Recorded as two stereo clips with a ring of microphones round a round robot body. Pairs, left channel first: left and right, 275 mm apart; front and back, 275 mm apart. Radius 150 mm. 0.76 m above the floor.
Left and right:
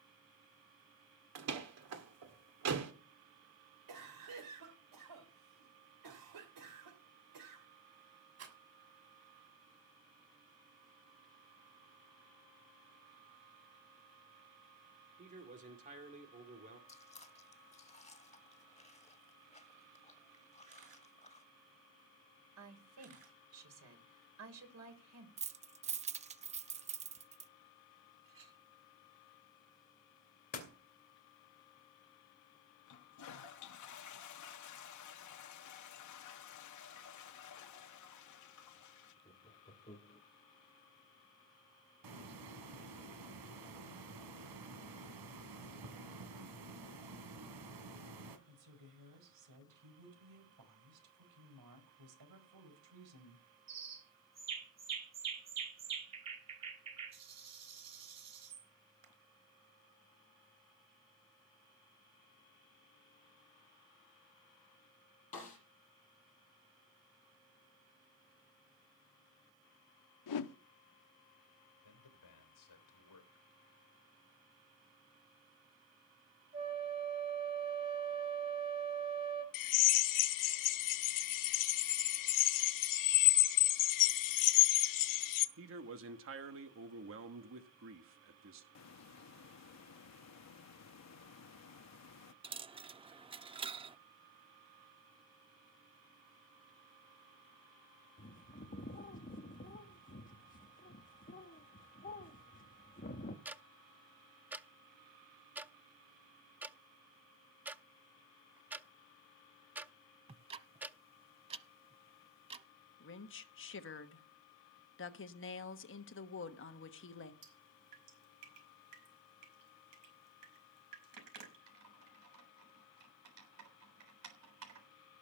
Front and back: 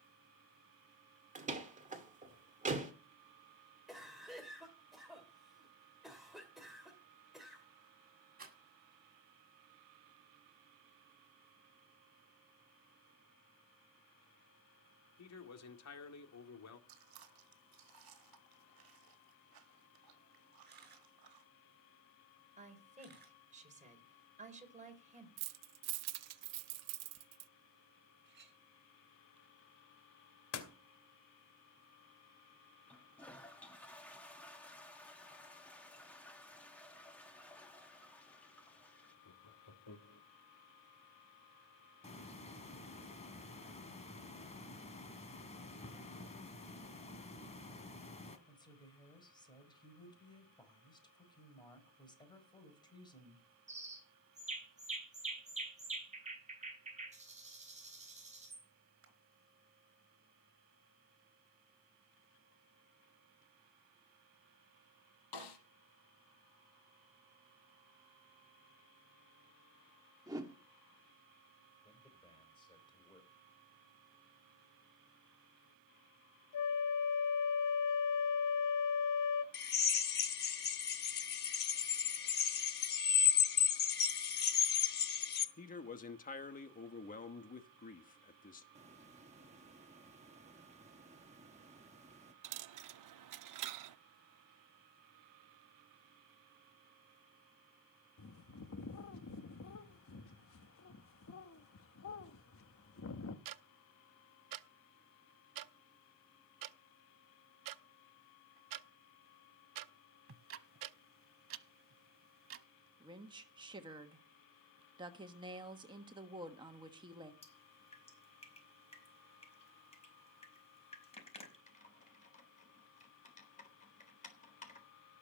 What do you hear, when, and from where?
1.4 s a door slam: 115° right, 2 m
3.9 s a cough: 90° right, 2.5 m
8.4 s a rattle: 120° right, 7.5 m
15.2 s a man speaking: 25° right, 2 m
16.9 s chewing: 155° left, 1.6 m
20.7 s a camera shutter: 125° right, 6 m
22.6 s a woman speaking: 115° right, 4 m
25.4 s keys jangling: 155° right, 0.7 m
28.2 s a clink: 130° right, 3.5 m
30.5 s a door slam: 25° left, 2.5 m
32.9 s a toilet flushing: 85° left, 1.0 m
39.2 s laughter: 20° left, 1.5 m
42.0 s a hiss: 65° right, 2.5 m
48.5 s a woman speaking: 75° right, 5 m
53.7 s a bird: 115° right, 6.5 m
59.0 s crushing: 140° right, 4 m
65.3 s a snare drum: 25° left, 6 m
70.3 s a whoosh: 100° left, 0.7 m
71.8 s a man speaking: 75° left, 3.5 m
76.5 s a flute: 20° right, 2.0 m
79.5 s a drill: 60° left, 0.8 m
85.6 s a man speaking: 55° right, 1.2 m
88.8 s a hiss: 115° left, 0.8 m
92.4 s a dropped coin: 165° right, 0.6 m
98.2 s a bird: 30° left, 1.1 m
103.5 s ticking: 175° right, 0.7 m
110.3 s ticking: 155° right, 0.9 m
113.0 s a woman speaking: 110° left, 1.2 m
117.4 s dripping: 70° right, 5 m
121.7 s typing on a keyboard: 60° right, 3.5 m